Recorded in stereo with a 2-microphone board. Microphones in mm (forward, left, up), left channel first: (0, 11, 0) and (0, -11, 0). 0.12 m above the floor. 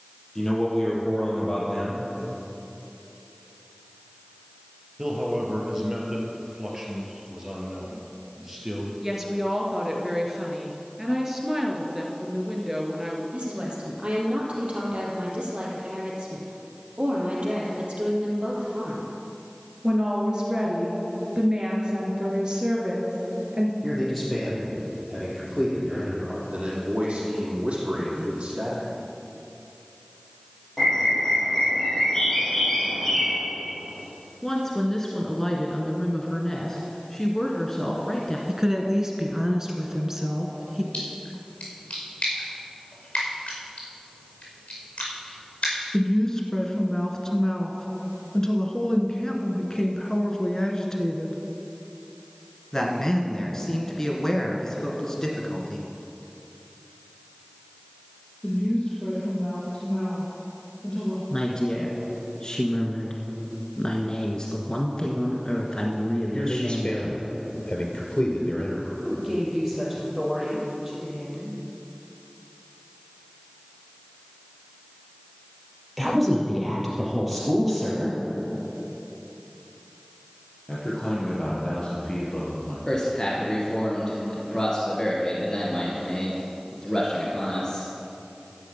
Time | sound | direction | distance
0.3 | a man speaking | 25° left (ahead or behind) | 4 m
5.0 | a man speaking | 20° right (ahead or behind) | 2.5 m
9.0 | a woman speaking | 15° right (ahead or behind) | 1.7 m
13.3 | a woman speaking | 60° right (ahead or behind) | 3 m
19.8 | a woman speaking | 35° right (ahead or behind) | 2 m
23.8 | a man speaking | 5° left (ahead or behind) | 4.5 m
26.5 | a man speaking | 60° right (ahead or behind) | 4.5 m
30.8 | a bird | 25° left (ahead or behind) | 4.5 m
34.4 | a woman speaking | 15° left (ahead or behind) | 1.2 m
38.5 | a woman speaking | 20° right (ahead or behind) | 1.5 m
40.9 | a splash | 70° left (ahead or behind) | 4.5 m
45.9 | a woman speaking | 25° left (ahead or behind) | 1.3 m
52.7 | a man speaking | 20° left (ahead or behind) | 1.9 m
58.4 | a woman speaking | 40° left (ahead or behind) | 4 m
61.3 | a woman speaking | 35° left (ahead or behind) | 1.3 m
66.3 | a man speaking | 45° left (ahead or behind) | 1.8 m
69.0 | a woman speaking | 10° right (ahead or behind) | 4.5 m
76.0 | a woman speaking | centre (ahead or behind) | 3.5 m
80.7 | a man speaking | 30° left (ahead or behind) | 2.5 m
82.9 | a man speaking | 25° left (ahead or behind) | 2.5 m